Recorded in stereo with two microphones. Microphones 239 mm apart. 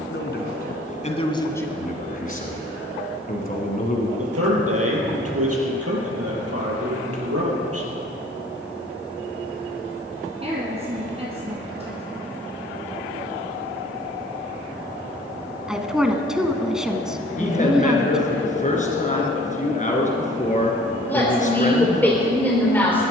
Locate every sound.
0.1 s a man speaking: 50° left (ahead or behind), 2.5 m; by 1.7 s 10° left (ahead or behind), 1.6 m
1.8 s a man speaking: 35° left (ahead or behind), 1.9 m
4.2 s a man speaking: 75° right (ahead or behind), 4 m
10.4 s a woman speaking: 25° right (ahead or behind), 2 m
15.7 s a woman speaking: 5° right (ahead or behind), 1.3 m
17.4 s a man speaking: 30° left (ahead or behind), 3 m
21.1 s a woman speaking: 5° left (ahead or behind), 4 m